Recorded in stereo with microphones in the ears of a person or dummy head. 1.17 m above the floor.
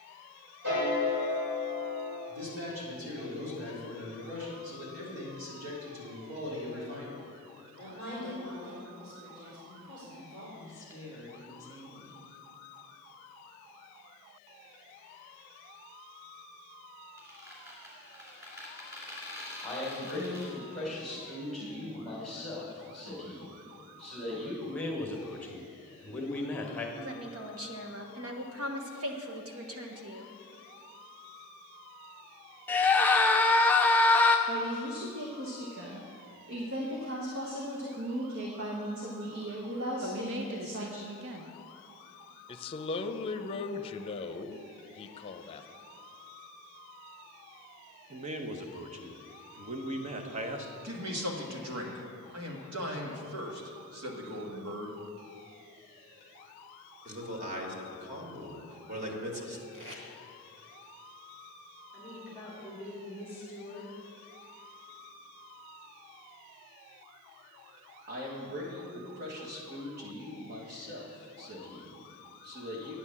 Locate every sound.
0.6 s a piano: 80° right, 3.5 m
2.3 s a man speaking: 70° right (ahead or behind), 3.5 m
7.8 s a woman speaking: 80° right, 4 m
10.6 s a woman speaking: 20° right (ahead or behind), 1.7 m
17.2 s a squeak: 15° right (ahead or behind), 2.5 m
19.6 s a man speaking: centre (ahead or behind), 3.5 m
24.6 s a man speaking: 5° left (ahead or behind), 1.4 m
27.0 s a woman speaking: 65° right (ahead or behind), 1.1 m
32.7 s a scream: 10° left (ahead or behind), 0.6 m
34.5 s a woman speaking: 65° right (ahead or behind), 1.2 m
40.0 s a woman speaking: 60° right (ahead or behind), 0.7 m
42.5 s a man speaking: 35° left (ahead or behind), 0.7 m
48.1 s a man speaking: 35° right (ahead or behind), 0.9 m
50.8 s a man speaking: 80° right, 1.6 m
57.0 s a man speaking: 40° right (ahead or behind), 1.9 m
59.7 s tape being pulled: 35° right (ahead or behind), 1.2 m
61.9 s a woman speaking: 10° right (ahead or behind), 3.5 m
68.1 s a man speaking: 50° right (ahead or behind), 1.9 m